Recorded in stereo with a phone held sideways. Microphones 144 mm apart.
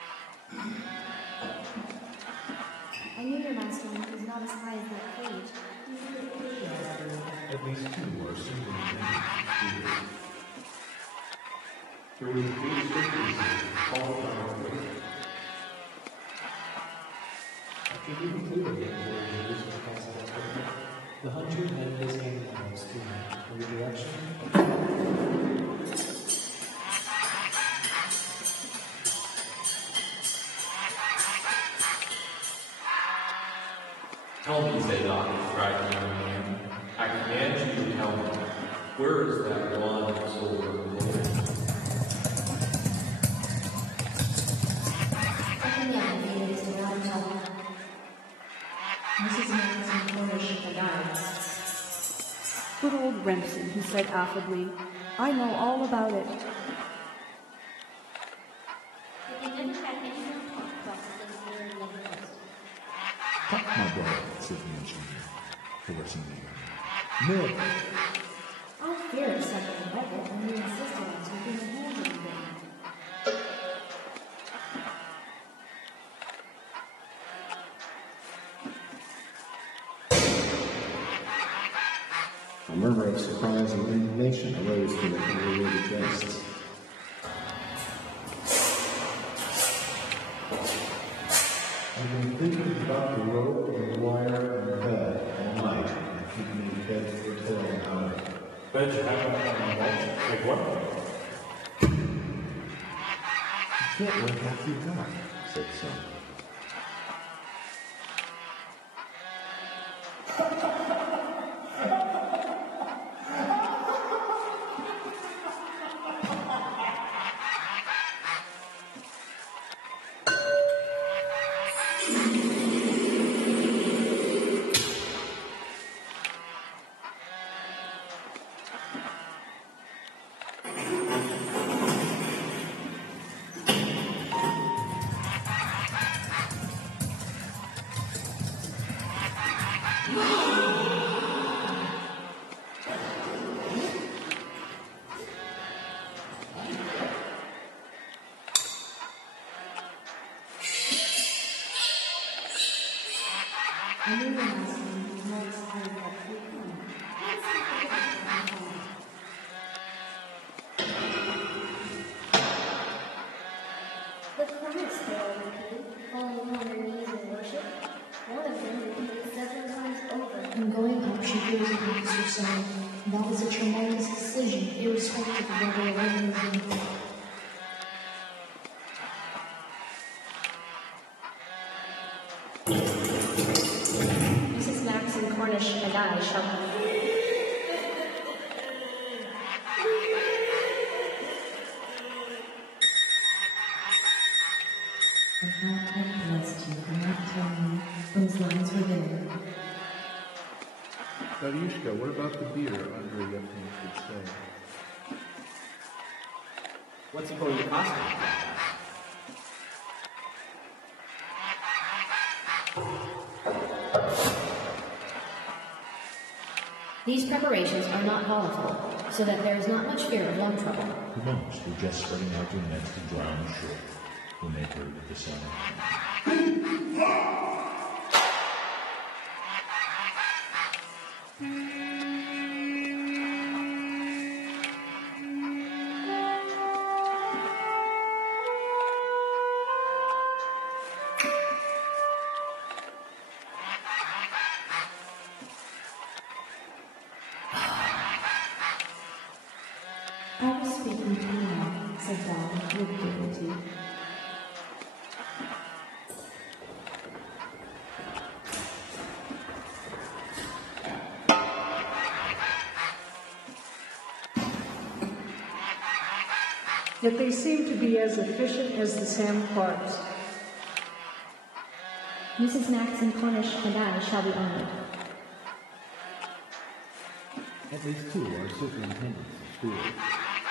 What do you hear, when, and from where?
0.5 s chopping: 25° left (ahead or behind), 3.5 m
3.2 s a woman speaking: 20° right (ahead or behind), 1.5 m
5.9 s a woman speaking: 50° right (ahead or behind), 3 m
7.5 s a man speaking: 65° left (ahead or behind), 1.3 m
12.2 s a man speaking: 10° left (ahead or behind), 3 m
17.9 s a man speaking: 65° right (ahead or behind), 3 m
24.5 s a sliding door: 10° right (ahead or behind), 1.8 m
25.9 s scissors: 40° right (ahead or behind), 3 m
32.8 s a bird: 50° right (ahead or behind), 2.5 m
34.5 s a man speaking: 10° left (ahead or behind), 3 m
41.0 s typing on a keyboard: 20° left (ahead or behind), 0.9 m
45.6 s a woman speaking: 25° right (ahead or behind), 4 m
49.2 s a woman speaking: 75° right (ahead or behind), 2 m
51.1 s keys jangling: 55° right (ahead or behind), 3 m
52.8 s a woman speaking: 5° right (ahead or behind), 0.5 m
59.3 s a woman speaking: 40° left (ahead or behind), 2 m
63.5 s a man speaking: 55° left (ahead or behind), 0.6 m
68.8 s a woman speaking: 70° right (ahead or behind), 2 m
73.3 s a cowbell: 10° right (ahead or behind), 0.7 m
80.1 s a door slam: 20° left (ahead or behind), 3.5 m
82.7 s a man speaking: 25° left (ahead or behind), 1.1 m
87.2 s a squeak: 25° right (ahead or behind), 3.5 m
92.0 s a man speaking: 60° right (ahead or behind), 3 m
98.7 s hammering: 70° right (ahead or behind), 2.5 m
103.8 s a man speaking: 15° left (ahead or behind), 0.7 m
110.3 s laughter: 55° right (ahead or behind), 2.5 m
116.2 s a snare drum: 25° left (ahead or behind), 2 m
120.3 s a chime: 35° left (ahead or behind), 1.5 m
121.7 s a running tap: 50° right (ahead or behind), 1.5 m
124.7 s a splash: 10° right (ahead or behind), 0.6 m
130.6 s a sliding door: 15° right (ahead or behind), 1.2 m
134.8 s typing on a keyboard: 30° right (ahead or behind), 1.5 m
140.0 s a gasp: 20° left (ahead or behind), 0.9 m
142.9 s a zipper: 40° right (ahead or behind), 2.5 m
148.6 s chewing: 5° left (ahead or behind), 0.8 m
150.6 s a bird: centre (ahead or behind), 4 m
154.1 s a woman speaking: 20° right (ahead or behind), 1.9 m
156.5 s a woman speaking: 20° left (ahead or behind), 1.6 m
160.8 s a clunk: 55° right (ahead or behind), 2 m
164.4 s a woman speaking: 10° right (ahead or behind), 2.5 m
170.5 s a woman speaking: 30° right (ahead or behind), 2.5 m
176.7 s a gunshot: 75° right (ahead or behind), 3.5 m
182.7 s dripping: 40° left (ahead or behind), 2.5 m
184.5 s a woman speaking: 30° right (ahead or behind), 1.5 m
186.5 s laughter: 55° right (ahead or behind), 1.3 m
192.8 s an alarm: 45° right (ahead or behind), 3.5 m
195.4 s a woman speaking: 45° left (ahead or behind), 2 m
201.4 s a man speaking: 10° left (ahead or behind), 0.7 m
207.1 s a man speaking: 30° right (ahead or behind), 1.3 m
212.8 s knocking: 65° right (ahead or behind), 4 m
214.1 s a whoosh: 40° right (ahead or behind), 0.8 m
217.1 s a woman speaking: 50° right (ahead or behind), 1.0 m
221.2 s a man speaking: 65° right (ahead or behind), 0.6 m
226.3 s a shout: 80° left, 0.6 m
228.1 s a clap: 35° right (ahead or behind), 4 m
231.4 s a trumpet: 65° left (ahead or behind), 0.6 m
236.1 s a flute: 65° right (ahead or behind), 1.5 m
241.2 s a finger snap: 45° right (ahead or behind), 1.0 m
247.5 s whispering: 25° right (ahead or behind), 3.5 m
250.4 s a woman speaking: 80° left, 1.5 m
256.1 s footsteps: 15° left (ahead or behind), 4 m; by 262.3 s 10° right (ahead or behind), 10 m
261.3 s a snare drum: 55° right (ahead or behind), 0.7 m
264.4 s tearing paper: 65° left (ahead or behind), 1.1 m
267.0 s a woman speaking: 15° right (ahead or behind), 1.0 m
272.4 s a woman speaking: 35° right (ahead or behind), 0.6 m
277.7 s a man speaking: 50° right (ahead or behind), 0.5 m